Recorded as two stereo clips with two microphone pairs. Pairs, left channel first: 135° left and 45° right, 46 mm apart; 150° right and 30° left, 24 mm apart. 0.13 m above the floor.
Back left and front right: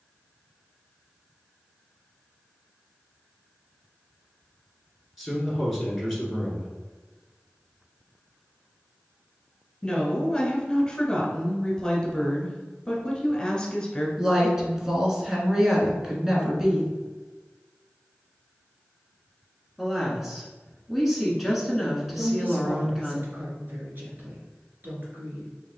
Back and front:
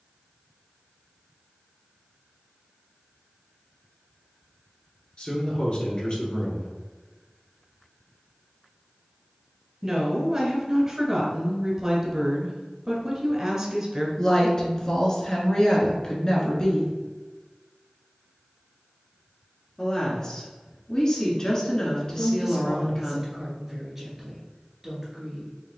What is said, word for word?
Soon the host enters the room. "No, I have not forgotten," replied the bird, "but what you ask is very light and false Henrietta could never be." Alas! we see just enough to Don't seal our own despise, con said Carton very gently. Don't grieve.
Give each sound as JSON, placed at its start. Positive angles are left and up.
{"t": 5.2, "sound": "a man speaking", "azimuth_deg": -135, "distance_m": 1.9}
{"t": 9.8, "sound": "a woman speaking", "azimuth_deg": 70, "distance_m": 1.3}
{"t": 14.2, "sound": "a woman speaking", "azimuth_deg": -115, "distance_m": 1.2}
{"t": 19.8, "sound": "a woman speaking", "azimuth_deg": -130, "distance_m": 1.3}
{"t": 22.2, "sound": "a woman speaking", "azimuth_deg": -40, "distance_m": 1.8}